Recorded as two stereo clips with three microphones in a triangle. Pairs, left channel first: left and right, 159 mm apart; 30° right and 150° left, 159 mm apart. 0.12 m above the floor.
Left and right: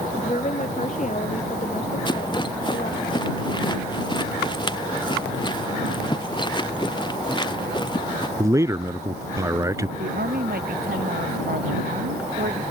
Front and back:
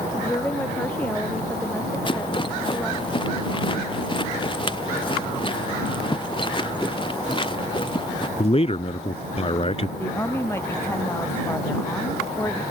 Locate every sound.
0.1 s a woman speaking: 50° left
2.0 s a rattle: 30° left
8.4 s a man speaking: 30° right
10.0 s a woman speaking: 105° right